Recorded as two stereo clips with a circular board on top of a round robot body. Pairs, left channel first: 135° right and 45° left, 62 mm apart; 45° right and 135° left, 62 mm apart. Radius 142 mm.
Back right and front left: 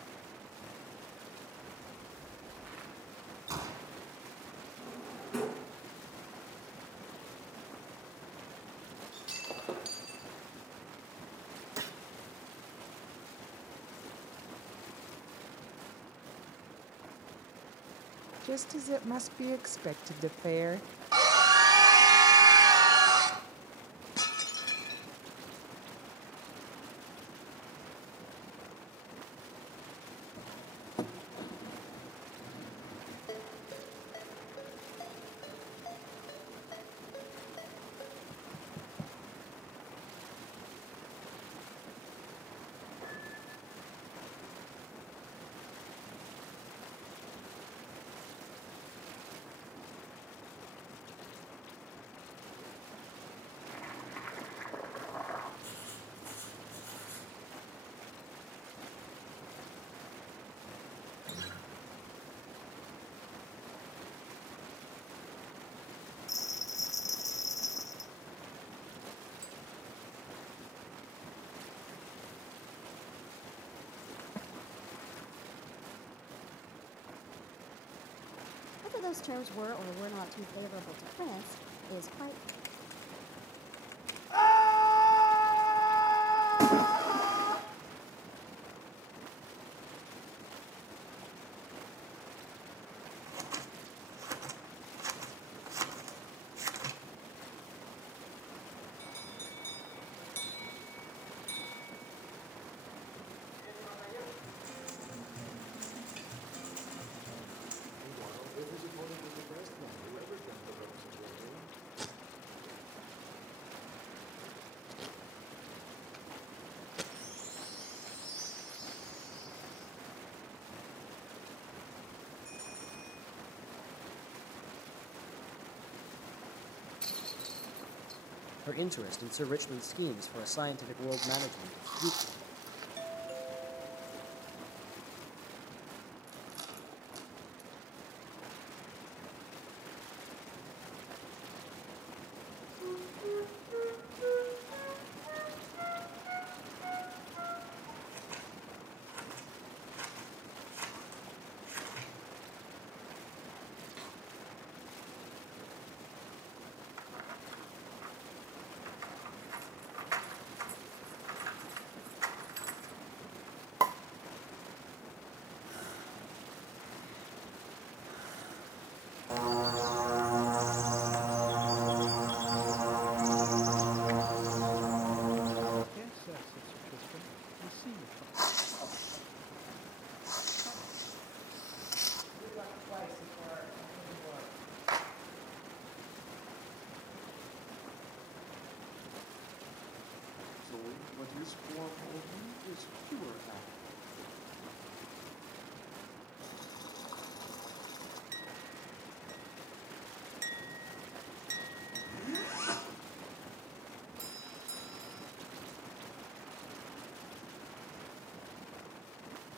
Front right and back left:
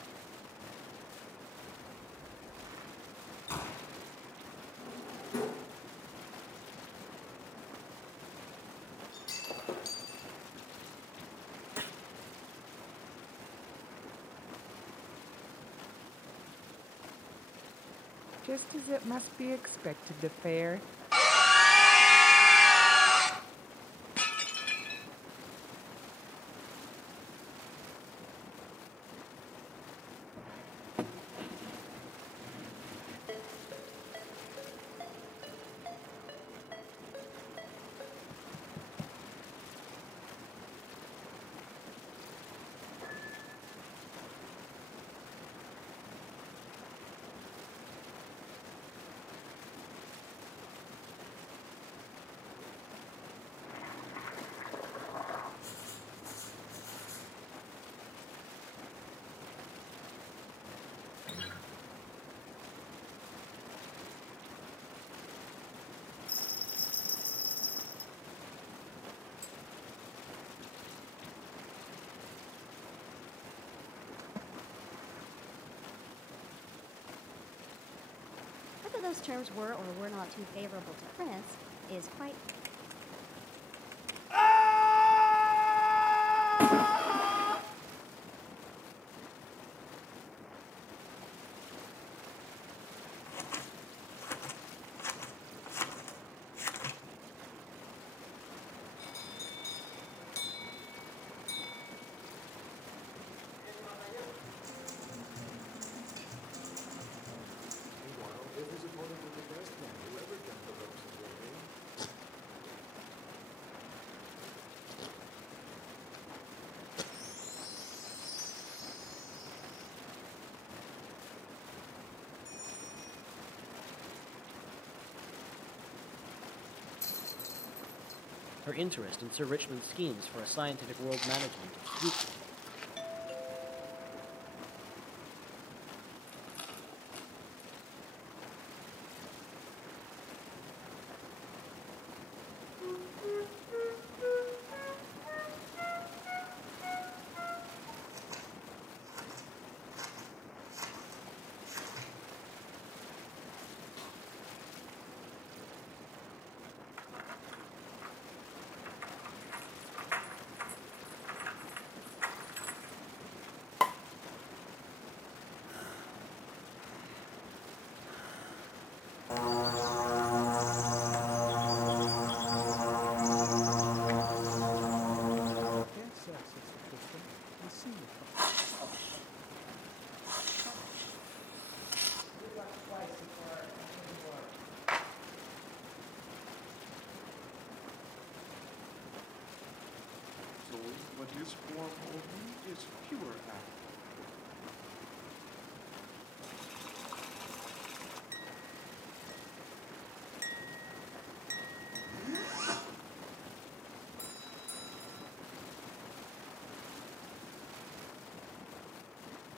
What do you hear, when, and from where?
1.8 s footsteps: 110° left, 5 m; by 2.9 s 105° left, 4.5 m
3.5 s a gunshot: 10° left, 2 m
4.8 s a drawer: 50° right, 8 m
9.1 s breaking glass: 30° right, 4 m
11.8 s a gunshot: 85° left, 1.6 m
18.4 s a woman speaking: 70° left, 0.6 m
21.1 s a scream: 45° left, 2.0 m
24.2 s dishes clattering: 110° right, 1.4 m
30.4 s cutlery clinking: 155° right, 1.0 m
33.3 s a ringtone: 165° right, 1.9 m
38.3 s knocking: 110° right, 0.8 m
43.0 s a piano: 10° left, 6 m
53.6 s boiling: 65° right, 4 m
55.6 s writing: 75° right, 9 m
61.3 s a guitar: 25° left, 1.3 m
66.3 s a bell: 110° right, 0.9 m
69.4 s tapping: 150° left, 1.6 m
74.2 s a splash: 170° left, 1.5 m
78.8 s a woman speaking: 150° right, 1.3 m
82.5 s typing on a keyboard: straight behind, 0.9 m
84.3 s a scream: 115° right, 2.5 m
86.6 s a splash: 75° left, 0.7 m
93.3 s scissors: 5° left, 1.1 m
99.0 s a bell: 85° right, 2.5 m
104.4 s a guitar: 115° left, 6 m
108.0 s a man speaking: 45° left, 5.5 m
112.0 s tape being pulled: 45° right, 1.1 m
117.1 s a chime: 60° right, 9.5 m
122.5 s a bell: 60° right, 8.5 m
127.0 s a rattle: 60° right, 0.7 m
128.7 s a man speaking: 160° right, 1.0 m
131.1 s chewing: 35° left, 1.8 m
133.0 s a doorbell: 65° left, 1.4 m
136.3 s a rattle: 20° left, 3 m
142.8 s a flute: 25° left, 3.5 m
148.0 s scissors: 100° left, 4 m
154.0 s a snare drum: 30° right, 5 m
157.0 s keys jangling: 80° left, 0.7 m
163.8 s a pop: 40° left, 0.8 m
165.7 s a gasp: 65° left, 8 m
169.3 s a bird: straight ahead, 1.3 m
175.9 s a man speaking: 70° right, 0.8 m
178.3 s breathing: 170° right, 1.9 m
182.3 s a woman speaking: 20° right, 8.5 m
184.9 s a clap: 60° left, 1.8 m
190.6 s a man speaking: 120° right, 2 m
196.4 s boiling: 130° right, 0.7 m
198.3 s a clink: 90° left, 0.8 m
201.9 s a zipper: 175° left, 0.9 m
204.2 s a doorbell: 5° left, 5.5 m